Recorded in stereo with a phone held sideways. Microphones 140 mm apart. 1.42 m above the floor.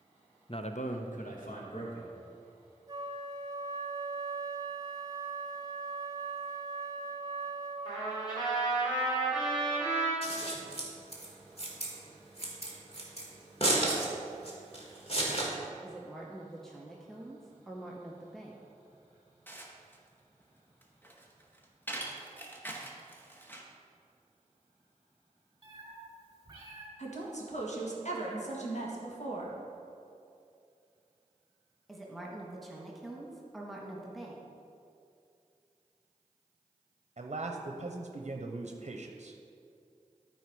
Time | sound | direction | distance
0.5 | a man speaking | 40° left (ahead or behind) | 0.5 m
2.9 | a flute | 25° right (ahead or behind) | 0.9 m
7.8 | a trumpet | 35° left (ahead or behind) | 3.5 m
10.2 | scissors | 45° left (ahead or behind) | 1.6 m
15.8 | a woman speaking | centre (ahead or behind) | 0.7 m
19.5 | dishes clattering | 15° left (ahead or behind) | 1.0 m
25.6 | a cat meowing | 30° right (ahead or behind) | 3 m
27.0 | a woman speaking | 55° left (ahead or behind) | 1.9 m
31.9 | a woman speaking | centre (ahead or behind) | 1.3 m
37.2 | a man speaking | 55° right (ahead or behind) | 0.6 m